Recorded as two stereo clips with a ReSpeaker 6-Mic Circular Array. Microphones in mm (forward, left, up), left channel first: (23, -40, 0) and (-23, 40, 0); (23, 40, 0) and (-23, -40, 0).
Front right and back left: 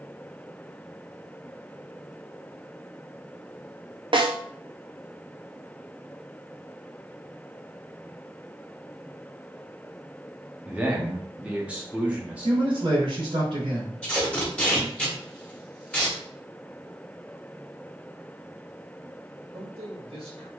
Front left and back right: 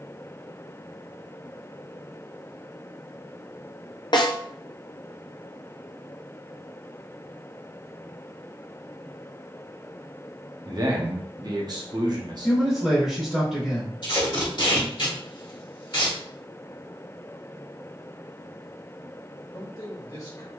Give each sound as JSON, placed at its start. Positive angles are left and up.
{"t": 4.1, "sound": "a snare drum", "azimuth_deg": 95, "distance_m": 0.5}
{"t": 10.7, "sound": "a man speaking", "azimuth_deg": -165, "distance_m": 1.0}
{"t": 12.4, "sound": "a man speaking", "azimuth_deg": 155, "distance_m": 1.6}
{"t": 14.0, "sound": "tape being pulled", "azimuth_deg": 20, "distance_m": 1.4}
{"t": 19.5, "sound": "a man speaking", "azimuth_deg": 115, "distance_m": 1.9}